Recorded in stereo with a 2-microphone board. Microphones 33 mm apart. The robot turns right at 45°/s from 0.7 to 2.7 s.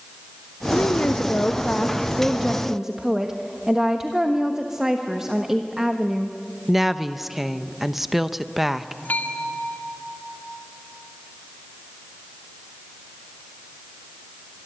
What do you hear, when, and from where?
0.7 s a woman speaking: 105° left, 1.3 m; by 6.4 s 165° right, 1.3 m
6.7 s a woman speaking: 5° right (ahead or behind), 0.8 m
9.1 s a bell: 65° left (ahead or behind), 2.5 m